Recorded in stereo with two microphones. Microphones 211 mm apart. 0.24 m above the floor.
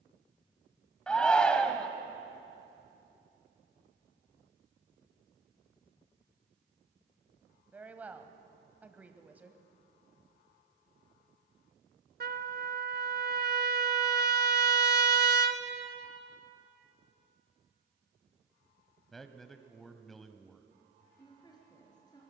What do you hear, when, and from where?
1.1 s a shout: 5° left (ahead or behind), 1.3 m
7.7 s a woman speaking: 10° right (ahead or behind), 1.2 m
12.2 s a trumpet: 50° right (ahead or behind), 1.0 m
19.1 s a man speaking: centre (ahead or behind), 1.0 m
21.2 s a woman speaking: 20° left (ahead or behind), 4.5 m